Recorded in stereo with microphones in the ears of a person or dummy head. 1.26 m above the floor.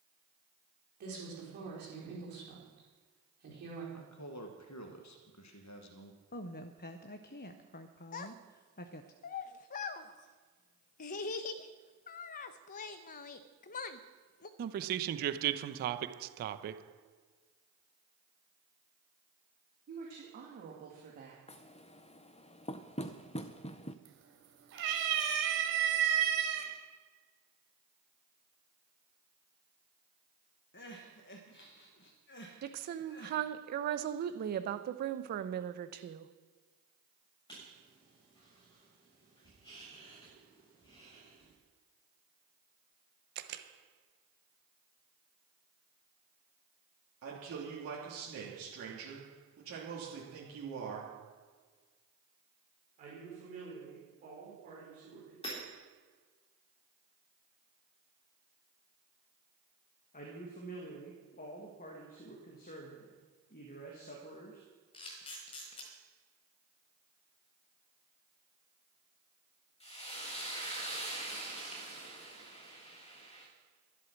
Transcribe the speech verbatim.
This was the forest near Ingolstadt, and here I. I'd call her peerless because she has no. Oh no, pet, I can't, cried Polly. I've got. To... Oh, that's great, Molly. Come on. Conversation drifted from topic to topic. You were too honorable for that. Dixon hung irresolutely about the room for a minute or two. I'd kill you like a snake, stranger, which I mostly think you are. Are you familiar with all parties who were condemned? Are you familiar with all the parties who were concerned, either as sufferers?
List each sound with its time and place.
1.0 s a woman speaking: 50° right (ahead or behind), 4.5 m
3.9 s a man speaking: 75° left (ahead or behind), 1.2 m
6.3 s a woman speaking: 45° left (ahead or behind), 0.6 m
8.1 s a child speaking: 40° left (ahead or behind), 0.6 m
14.6 s a man speaking: 55° right (ahead or behind), 0.8 m
19.9 s a woman speaking: 50° right (ahead or behind), 2 m
21.5 s knocking: 30° left (ahead or behind), 0.5 m
24.1 s a cat meowing: 70° right (ahead or behind), 2.5 m
30.7 s crying: 50° left (ahead or behind), 1.5 m
32.6 s a woman speaking: 50° right (ahead or behind), 0.8 m
37.5 s writing: 20° left (ahead or behind), 7 m
43.4 s a camera shutter: 60° right (ahead or behind), 1.2 m
47.2 s a man speaking: 80° right, 3 m
53.0 s a man speaking: 40° right (ahead or behind), 5 m
55.4 s hammering: 25° left (ahead or behind), 3.5 m
60.1 s a man speaking: 40° left (ahead or behind), 1.6 m
64.9 s a camera shutter: 30° left (ahead or behind), 1.5 m
69.8 s frying: 25° left (ahead or behind), 1.8 m